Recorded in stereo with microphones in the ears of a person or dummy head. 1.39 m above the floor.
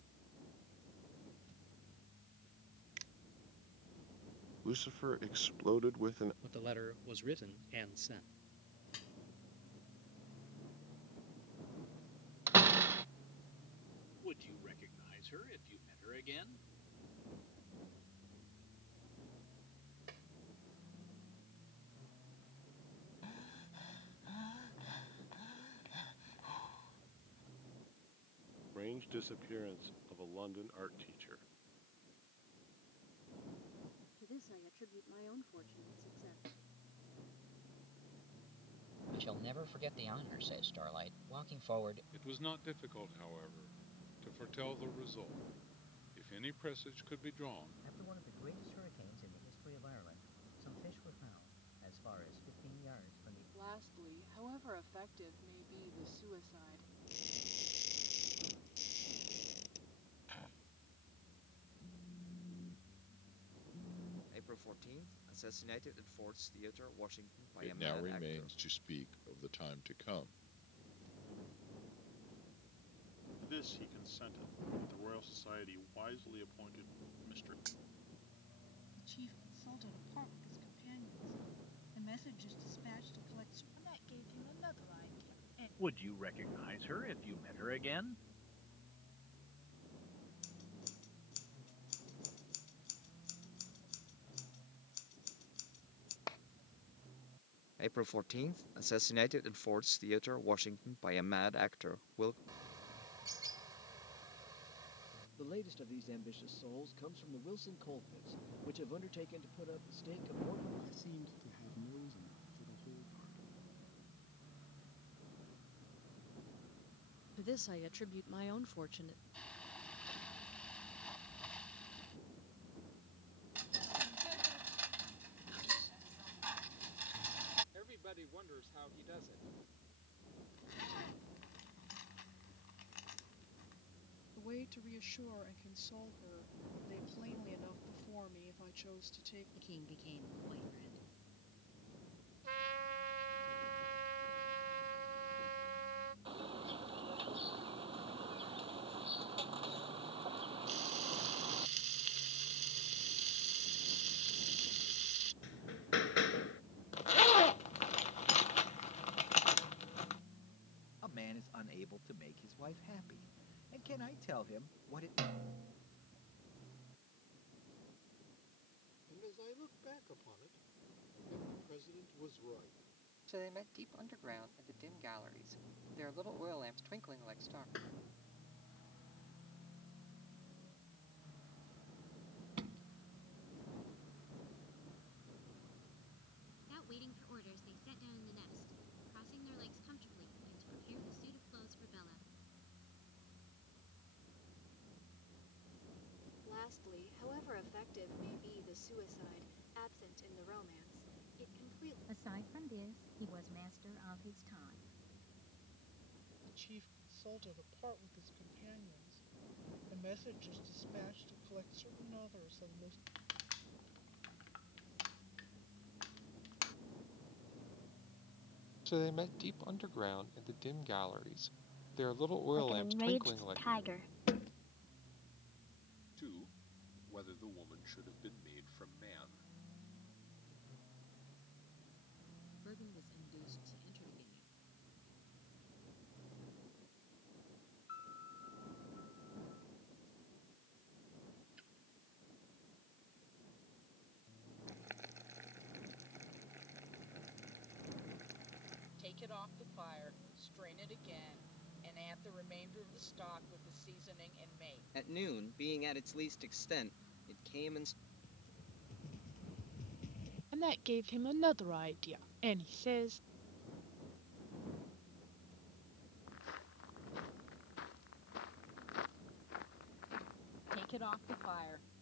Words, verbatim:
Lucifer exploded with an... But the letter was written and sent. Would you recognize her if you met her again? Strange disappearance of a London art teacher. To this I attribute my own fortunate success. We shall never forget the honor, says Starlight, walking forward. It was not difficult, however, to foretell the result. If any presage could be drawn. After one of the greatest hurricanes in the history of Ireland, some fish were found as far as fifteen yards from the... Lastly, however effective may be the suicide, April fourteenth, assassinated at Ford's Theatre, Washington, by it a mad actor. It now remains to speak of the time to come. To this he consented. The Royal Society wisely appointed Mister The chief consulted apart with his companions. The message is dispatched to collect... And that gave him another idea. And would you recognize her if you met her again? April fourteenth, assassinated at Ford's Theatre, Washington, by a mad actor. Will... The latest of these ambitious souls comes from the Wilson Coalpits, which have undertaken to put up a stake of more... I seemed to have nose enough for the whole party. To this I attribute my own fortunate... Everybody wonders how he does it. The way to reassure and console her lay plainly enough before me if I chose to take... The king became quite red. A man is unable to make his wife happy. And can I tell him what it... And as I look back upon it, every president was right. So they met deep underground in the dim galleries, their little oil lamps twinkling like stars. Without waiting for orders, they sat down in the nest, crossing their legs comfortably and to prepare the suit of clothes for Bella. Lastly, however effective may be the suicide, absent in the romance, it completely... Aside from this, he was master of his time. The chief consulted apart with his companions. The message is dispatched to collect certain others of the most... So they met deep underground in the dim galleries, their little oil like lamps twinkling like... tiger. Two, whether the woman should have been made from man. Bourbon was induced to enter the game. Take it off the fire, strain it again, and add the remainder of the stock with the seasoning and mate. At noon, being at its least extent, it came and... And that gave him another idea, and he says... Take it off the fire,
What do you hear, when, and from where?
3.0 s a finger snap: 50° right (ahead or behind)
4.7 s a man speaking: 45° right (ahead or behind)
6.4 s a man speaking: 50° right (ahead or behind)
8.9 s dripping: 85° left
12.5 s a door slam: 20° right (ahead or behind)
14.2 s a man speaking: 50° left (ahead or behind)
20.1 s tapping: 65° right (ahead or behind)
23.2 s breathing: 35° left (ahead or behind)
28.8 s a man speaking: 10° right (ahead or behind)
34.2 s a woman speaking: 75° left (ahead or behind)
36.5 s a snare drum: 60° right (ahead or behind)
39.1 s a man speaking: 35° right (ahead or behind)
42.1 s a man speaking: 5° left (ahead or behind)
47.8 s a man speaking: 75° left (ahead or behind)
53.5 s a woman speaking: 25° right (ahead or behind)
57.1 s crushing: 60° left (ahead or behind)
60.3 s a gunshot: 5° left (ahead or behind)
61.8 s a phone buzzing: 25° left (ahead or behind)
64.3 s a man speaking: 70° left (ahead or behind)
67.6 s a man speaking: 40° left (ahead or behind)
73.4 s a man speaking: 50° left (ahead or behind)
77.7 s a dropped coin: 65° right (ahead or behind)
79.0 s a woman speaking: 65° left (ahead or behind)
83.8 s a woman speaking: 75° left (ahead or behind)
85.8 s a man speaking: 10° left (ahead or behind)
90.4 s scissors: 85° left
96.3 s a clap: 20° left (ahead or behind)
97.8 s a man speaking: 70° left (ahead or behind)
102.5 s a bird: 25° right (ahead or behind)
105.4 s a man speaking: 35° left (ahead or behind)
110.8 s a man speaking: 75° left (ahead or behind)
117.4 s a woman speaking: 70° left (ahead or behind)
119.3 s breathing: 5° left (ahead or behind)
123.5 s a dropped coin: 15° right (ahead or behind)
127.7 s a woman speaking: 40° right (ahead or behind)
130.5 s a zipper: 70° left (ahead or behind)
134.4 s a woman speaking: 55° left (ahead or behind)
139.6 s a woman speaking: 40° left (ahead or behind)
142.4 s a trumpet: 60° right (ahead or behind)
146.2 s a bird: 30° right (ahead or behind)
150.7 s frying: 50° right (ahead or behind)
155.4 s hammering: 75° left (ahead or behind)
156.9 s a zipper: 35° left (ahead or behind)
161.0 s a man speaking: 40° left (ahead or behind)
165.2 s a snare drum: 55° right (ahead or behind)
169.1 s a man speaking: 45° left (ahead or behind)
173.3 s a man speaking: 20° right (ahead or behind)
177.8 s tapping: 90° left
182.6 s a thud: 35° right (ahead or behind)
186.6 s a woman speaking: 80° left
196.5 s a woman speaking: 50° left (ahead or behind)
202.1 s a woman speaking: 20° right (ahead or behind)
206.4 s a woman speaking: 55° right (ahead or behind)
213.1 s crushing: 65° left (ahead or behind)
218.9 s a man speaking: 30° left (ahead or behind)
222.6 s a woman speaking: 10° left (ahead or behind)
224.3 s a thud: 40° left (ahead or behind)
226.2 s a man speaking: 25° left (ahead or behind)
232.6 s a woman speaking: 70° left (ahead or behind)
237.9 s a piano: 70° left (ahead or behind)
241.6 s a splash: 10° right (ahead or behind)
244.7 s boiling: 15° right (ahead or behind)
249.0 s a woman speaking: 5° right (ahead or behind)
254.9 s a man speaking: 55° left (ahead or behind)
258.0 s a rattle: 50° left (ahead or behind)
260.5 s a woman speaking: 50° right (ahead or behind)
266.3 s footsteps: 70° left (ahead or behind); by 271.7 s 45° left (ahead or behind)
270.7 s a woman speaking: 30° left (ahead or behind)